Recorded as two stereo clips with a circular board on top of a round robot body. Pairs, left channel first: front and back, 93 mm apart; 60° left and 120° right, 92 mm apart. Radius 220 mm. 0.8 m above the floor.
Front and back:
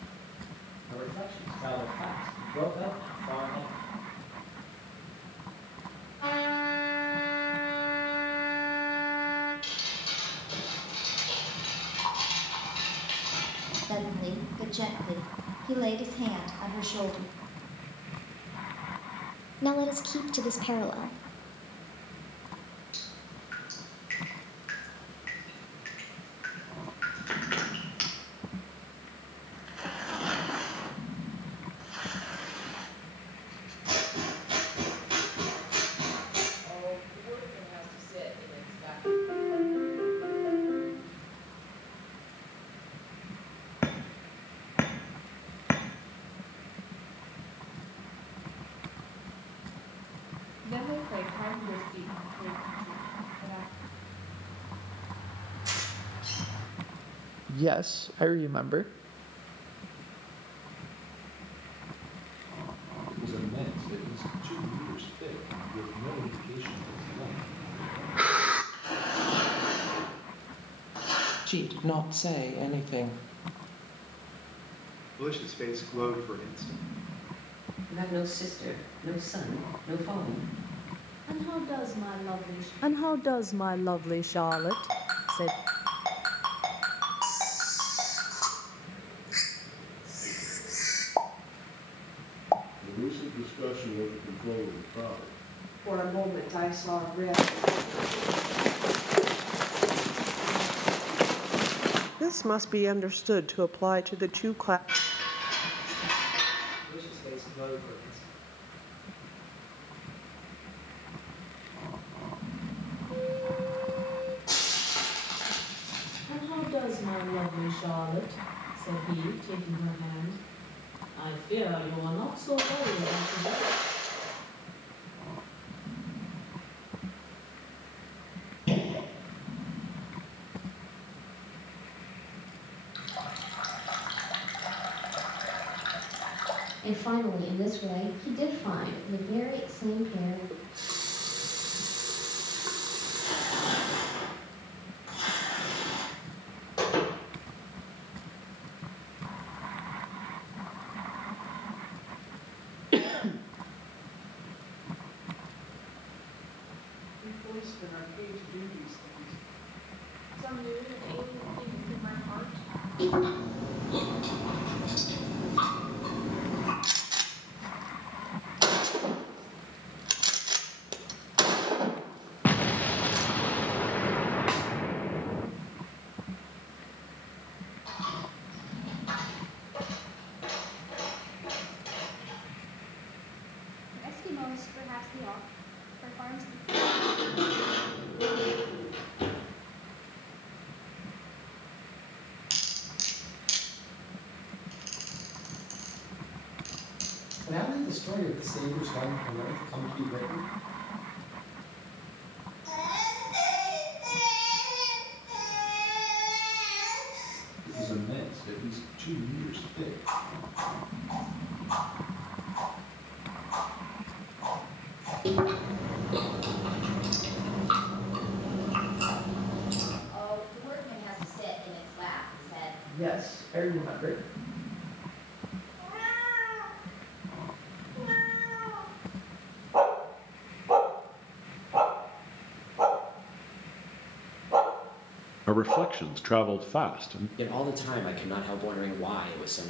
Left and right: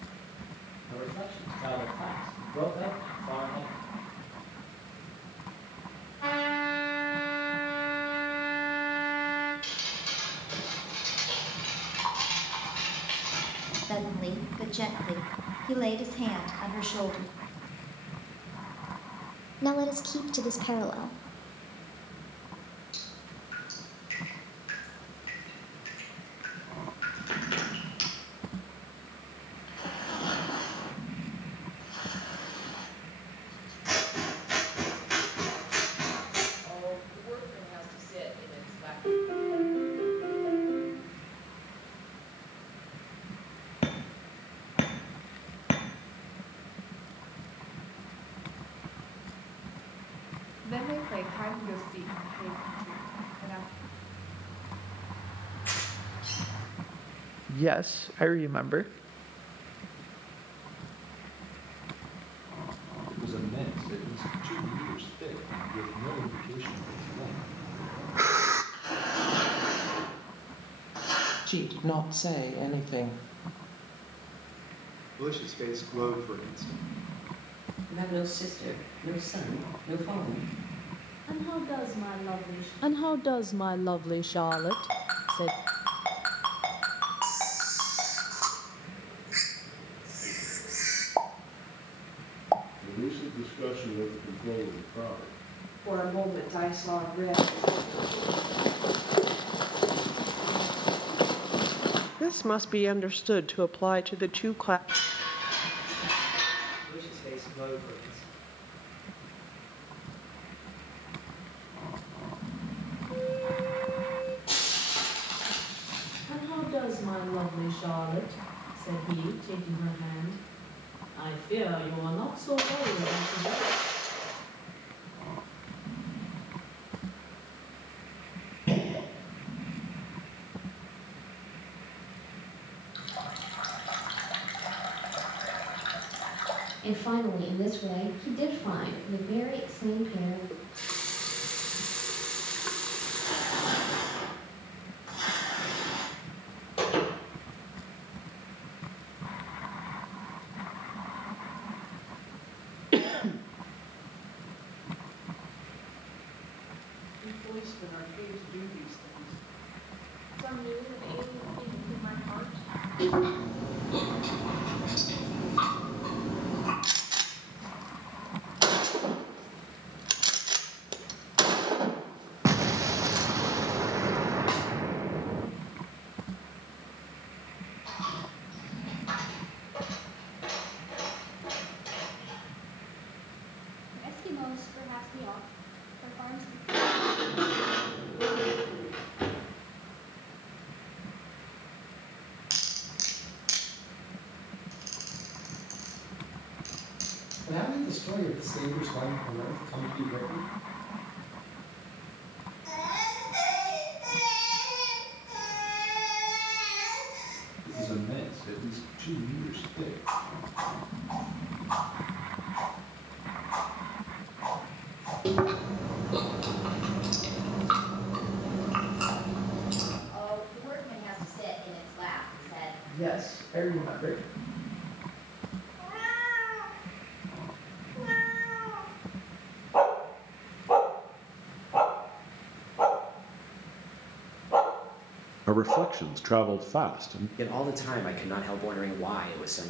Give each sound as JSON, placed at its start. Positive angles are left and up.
{"t": 0.9, "sound": "a man speaking", "azimuth_deg": 40, "distance_m": 5.0}
{"t": 6.2, "sound": "a trumpet", "azimuth_deg": 30, "distance_m": 7.5}
{"t": 9.6, "sound": "dripping", "azimuth_deg": -10, "distance_m": 3.5}
{"t": 13.9, "sound": "a woman speaking", "azimuth_deg": 140, "distance_m": 2.0}
{"t": 19.6, "sound": "a woman speaking", "azimuth_deg": 20, "distance_m": 1.0}
{"t": 22.9, "sound": "dripping", "azimuth_deg": 70, "distance_m": 4.5}
{"t": 29.5, "sound": "tearing paper", "azimuth_deg": 100, "distance_m": 1.2}
{"t": 33.9, "sound": "scissors", "azimuth_deg": 150, "distance_m": 0.6}
{"t": 36.6, "sound": "a woman speaking", "azimuth_deg": 145, "distance_m": 4.0}
{"t": 39.0, "sound": "a piano", "azimuth_deg": -120, "distance_m": 1.9}
{"t": 43.8, "sound": "hammering", "azimuth_deg": 65, "distance_m": 0.6}
{"t": 50.6, "sound": "a woman speaking", "azimuth_deg": 150, "distance_m": 1.8}
{"t": 53.7, "sound": "a bird", "azimuth_deg": 30, "distance_m": 1.8}
{"t": 55.6, "sound": "tearing paper", "azimuth_deg": 130, "distance_m": 2.0}
{"t": 57.5, "sound": "a man speaking", "azimuth_deg": 170, "distance_m": 0.5}
{"t": 63.1, "sound": "a man speaking", "azimuth_deg": 165, "distance_m": 4.0}
{"t": 66.7, "sound": "breathing", "azimuth_deg": -120, "distance_m": 1.1}
{"t": 68.7, "sound": "tearing paper", "azimuth_deg": 20, "distance_m": 3.0}
{"t": 71.5, "sound": "a woman speaking", "azimuth_deg": 25, "distance_m": 1.2}
{"t": 75.2, "sound": "a man speaking", "azimuth_deg": -80, "distance_m": 1.8}
{"t": 77.9, "sound": "a man speaking", "azimuth_deg": -115, "distance_m": 2.5}
{"t": 81.3, "sound": "a woman speaking", "azimuth_deg": 125, "distance_m": 2.5}
{"t": 82.8, "sound": "a woman speaking", "azimuth_deg": 50, "distance_m": 0.6}
{"t": 84.5, "sound": "a ringtone", "azimuth_deg": 130, "distance_m": 2.5}
{"t": 87.2, "sound": "a camera shutter", "azimuth_deg": -55, "distance_m": 0.9}
{"t": 91.2, "sound": "a pop", "azimuth_deg": 0, "distance_m": 0.8}
{"t": 92.8, "sound": "a man speaking", "azimuth_deg": 45, "distance_m": 9.0}
{"t": 95.8, "sound": "a woman speaking", "azimuth_deg": 40, "distance_m": 4.0}
{"t": 97.3, "sound": "a rattle", "azimuth_deg": 90, "distance_m": 0.8}
{"t": 102.2, "sound": "a woman speaking", "azimuth_deg": 130, "distance_m": 0.6}
{"t": 104.9, "sound": "a chime", "azimuth_deg": 80, "distance_m": 5.0}
{"t": 106.9, "sound": "a man speaking", "azimuth_deg": 10, "distance_m": 7.5}
{"t": 113.1, "sound": "a flute", "azimuth_deg": 140, "distance_m": 1.0}
{"t": 114.5, "sound": "frying", "azimuth_deg": 50, "distance_m": 3.0}
{"t": 116.3, "sound": "a woman speaking", "azimuth_deg": 20, "distance_m": 9.0}
{"t": 122.6, "sound": "a splash", "azimuth_deg": 150, "distance_m": 4.5}
{"t": 128.7, "sound": "a gunshot", "azimuth_deg": -10, "distance_m": 1.9}
{"t": 132.9, "sound": "a running tap", "azimuth_deg": 35, "distance_m": 1.4}
{"t": 136.8, "sound": "a woman speaking", "azimuth_deg": 50, "distance_m": 5.5}
{"t": 140.5, "sound": "a running tap", "azimuth_deg": 140, "distance_m": 1.1}
{"t": 143.0, "sound": "tearing paper", "azimuth_deg": 20, "distance_m": 2.5}
{"t": 146.8, "sound": "a door slam", "azimuth_deg": 45, "distance_m": 4.0}
{"t": 152.9, "sound": "a cough", "azimuth_deg": -150, "distance_m": 1.0}
{"t": 157.2, "sound": "a woman speaking", "azimuth_deg": 40, "distance_m": 4.0}
{"t": 160.4, "sound": "a woman speaking", "azimuth_deg": -145, "distance_m": 3.5}
{"t": 163.0, "sound": "chewing", "azimuth_deg": 20, "distance_m": 8.0}
{"t": 166.8, "sound": "a gunshot", "azimuth_deg": -145, "distance_m": 1.1}
{"t": 172.4, "sound": "an explosion", "azimuth_deg": -70, "distance_m": 1.1}
{"t": 174.5, "sound": "a snare drum", "azimuth_deg": 100, "distance_m": 1.7}
{"t": 177.8, "sound": "a dropped coin", "azimuth_deg": 25, "distance_m": 4.5}
{"t": 183.9, "sound": "a woman speaking", "azimuth_deg": -125, "distance_m": 2.5}
{"t": 186.7, "sound": "a sliding door", "azimuth_deg": -20, "distance_m": 1.0}
{"t": 192.5, "sound": "cutlery clinking", "azimuth_deg": 180, "distance_m": 1.4}
{"t": 197.5, "sound": "a man speaking", "azimuth_deg": 70, "distance_m": 6.0}
{"t": 202.7, "sound": "a baby crying", "azimuth_deg": 5, "distance_m": 7.5}
{"t": 207.7, "sound": "a man speaking", "azimuth_deg": 5, "distance_m": 6.5}
{"t": 210.1, "sound": "a whoosh", "azimuth_deg": -10, "distance_m": 4.0}
{"t": 215.2, "sound": "chewing", "azimuth_deg": 160, "distance_m": 2.5}
{"t": 220.1, "sound": "a woman speaking", "azimuth_deg": 25, "distance_m": 7.5}
{"t": 222.8, "sound": "a man speaking", "azimuth_deg": 115, "distance_m": 3.5}
{"t": 225.8, "sound": "a cat meowing", "azimuth_deg": 150, "distance_m": 2.5}
{"t": 229.7, "sound": "a dog barking", "azimuth_deg": 130, "distance_m": 3.0}
{"t": 235.5, "sound": "a man speaking", "azimuth_deg": -75, "distance_m": 0.9}
{"t": 237.4, "sound": "a man speaking", "azimuth_deg": 5, "distance_m": 2.0}